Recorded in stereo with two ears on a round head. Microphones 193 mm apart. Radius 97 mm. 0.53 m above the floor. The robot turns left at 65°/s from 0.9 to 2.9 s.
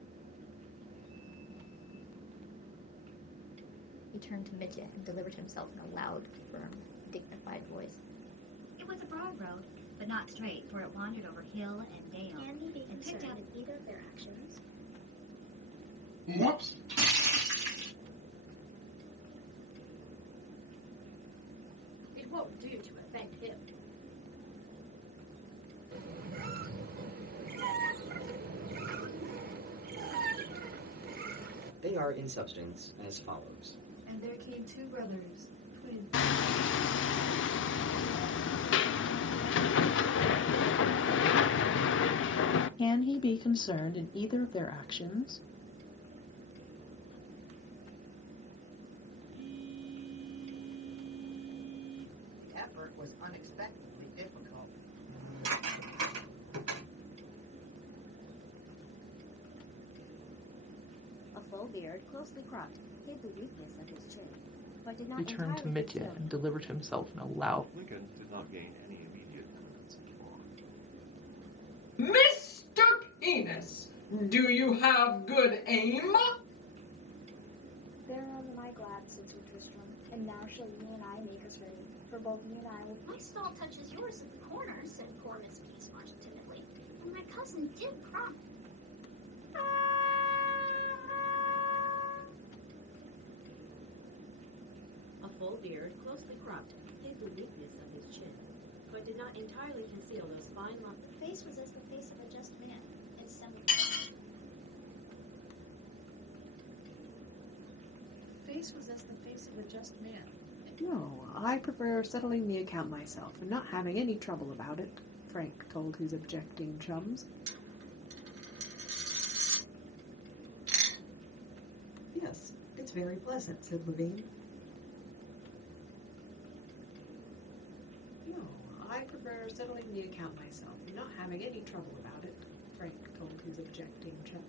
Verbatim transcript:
He turned to Midget and delivered himself in a loud, firm, dignified voice. It was a broad road, but not straight, for it wandered over hill and dale. Can he be concerned out in either of their actions? Whoops! It won't do to offend him. They are in substance as follows. And there came two brothers, twins. Can he be concerned in either of their actions? The effort was unexpectedly difficult. A full beard, closely cropped, hid the weakness of his chin, but did not He turned to Midget and delivered himself in a loud... Lincoln did not gain any immediate eminence at all. Mister Penis, do you have good aim? Thereon am I glad, said Sir Tristram, and now shall you and I make us ready, for both you and I will... My stall touches yours at the corner, said poor Miss Peaswatch timidly, and my cousin did promise. A full beard, closely cropped, hid the weakness of his chin, but did not entirely conceal those fine lines. The face was as the face of a just man, and semi. Face was as the face of a just man. No, I prefer settling the account myself and not having any trouble about it, Frank told his objecting chums. Yes, it's very pleasant, said Levine. No, I prefer settling the account myself and not having any trouble about it, Frank told his objecting chums.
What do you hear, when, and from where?
4.1 s a woman speaking: 40° left (ahead or behind), 1.2 m
8.8 s a woman speaking: 65° right (ahead or behind), 4 m
12.4 s a woman speaking: 60° right (ahead or behind), 2 m
16.3 s breaking glass: 80° right, 3.5 m
22.1 s a woman speaking: 70° right (ahead or behind), 4 m
25.9 s a squeak: 45° right (ahead or behind), 0.5 m
31.8 s a man speaking: 50° right (ahead or behind), 1.9 m
34.1 s a woman speaking: 65° right (ahead or behind), 3 m
36.1 s hammering: 60° left (ahead or behind), 0.6 m
42.8 s a woman speaking: 20° left (ahead or behind), 0.7 m
49.3 s a phone buzzing: 60° right (ahead or behind), 2.0 m
52.4 s a woman speaking: 80° right, 4 m
55.1 s dishes clattering: 75° right (ahead or behind), 2.5 m
61.3 s a woman speaking: 15° left (ahead or behind), 0.6 m
65.2 s a woman speaking: 5° right (ahead or behind), 0.8 m
67.7 s a man speaking: 35° right (ahead or behind), 1.2 m
72.0 s a shout: 45° left (ahead or behind), 1.3 m
78.1 s a woman speaking: 10° left (ahead or behind), 1.6 m
83.0 s a woman speaking: 60° right (ahead or behind), 3.5 m
89.5 s a trumpet: 60° left (ahead or behind), 1.2 m
95.2 s a woman speaking: 60° right (ahead or behind), 1.9 m
101.0 s a woman speaking: 60° left (ahead or behind), 1.8 m
103.7 s dishes clattering: 35° left (ahead or behind), 0.9 m
108.3 s a woman speaking: 50° right (ahead or behind), 2.0 m
110.8 s a woman speaking: 15° left (ahead or behind), 0.6 m
117.5 s a dropped coin: 70° right (ahead or behind), 2 m
122.1 s a woman speaking: 50° left (ahead or behind), 2 m
128.2 s a woman speaking: 50° left (ahead or behind), 2 m